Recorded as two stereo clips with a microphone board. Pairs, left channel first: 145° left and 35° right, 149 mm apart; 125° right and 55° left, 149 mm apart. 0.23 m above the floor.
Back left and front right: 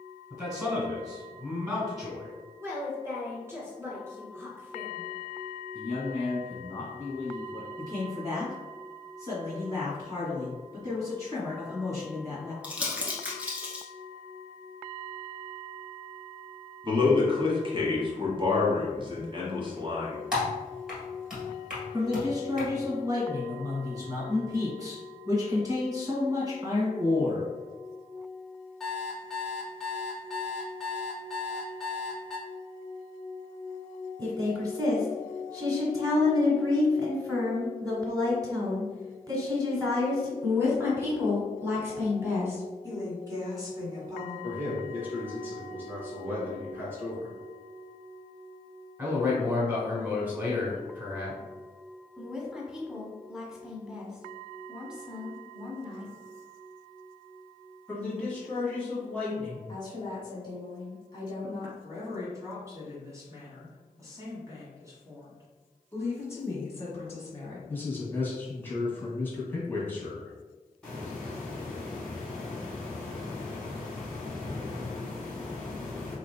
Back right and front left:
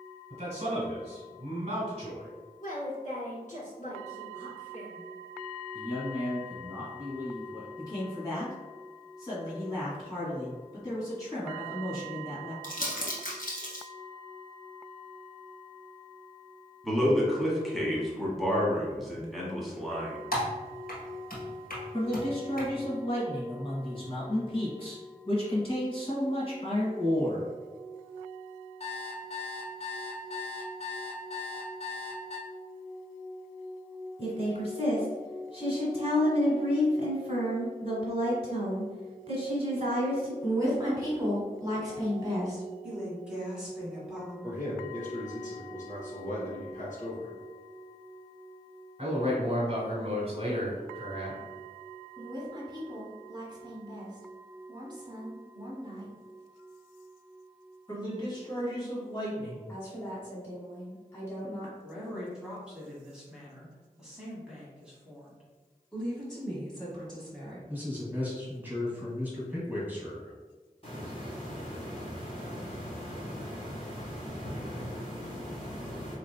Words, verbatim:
But that son of his, Mountjoy. Well, if that ain't just like you, Hopfin. The young man could not believe what... You came for that? Suddenly he laughed heartily, but there was a tremor of emotion in that laugh. Below the cliff caves were bar rooms in endless line. From the discharges of lightning among these mountain peaks, which contain so much iron ore. If they persist, she should tell them in a brief and firm, though polite tone, that she desires to be with my people, like Spain best. He lay gasping at Papa. For him, yesterday's incident was not so lightly to be passed over. I will write more about her motives later, Karat. With my people, like Spain best. Warm sun, warm night. From the discharges of lightning. As for that, said Dameling, I doubt not. Wherever it drops it in this manner, a sandbank is formed. Leave it to me, said Princess Mary. This is a messenger from Mister Pickwick, sir.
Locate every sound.
0.3 s a man speaking: 50° left, 1.4 m
2.6 s a woman speaking: 105° right, 2.0 m
5.7 s a man speaking: 105° left, 1.5 m
7.8 s a man speaking: 80° right, 1.9 m
12.6 s crumpling: 115° right, 1.1 m
16.8 s a man speaking: 35° right, 1.0 m
20.3 s typing on a keyboard: 120° right, 1.7 m
21.9 s a man speaking: 90° right, 1.4 m
28.8 s an alarm clock: 130° right, 0.8 m
34.2 s a woman speaking: 25° left, 1.4 m
40.4 s a woman speaking: 25° left, 1.6 m
42.8 s a woman speaking: 20° right, 1.6 m
44.4 s a man speaking: 110° right, 1.9 m
49.0 s a man speaking: 40° left, 1.3 m
52.2 s a woman speaking: 50° left, 1.1 m
57.9 s a man speaking: 145° right, 1.6 m
59.7 s a woman speaking: straight behind, 1.7 m
61.8 s a man speaking: 20° right, 1.4 m
65.9 s a woman speaking: 160° left, 1.1 m
67.7 s a man speaking: 105° left, 1.3 m
70.8 s a hiss: 135° right, 1.5 m